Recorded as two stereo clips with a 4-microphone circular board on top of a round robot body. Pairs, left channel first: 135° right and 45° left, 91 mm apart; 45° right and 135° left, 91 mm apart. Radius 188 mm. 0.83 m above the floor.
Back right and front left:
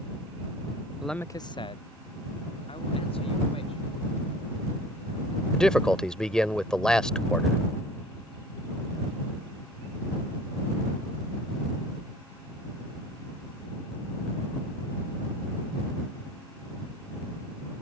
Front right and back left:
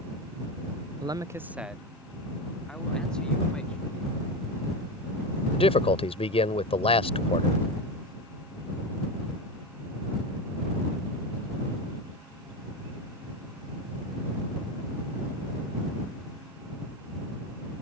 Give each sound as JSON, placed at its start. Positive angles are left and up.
{"t": 1.0, "sound": "a man speaking", "azimuth_deg": 125}
{"t": 5.5, "sound": "a man speaking", "azimuth_deg": -50}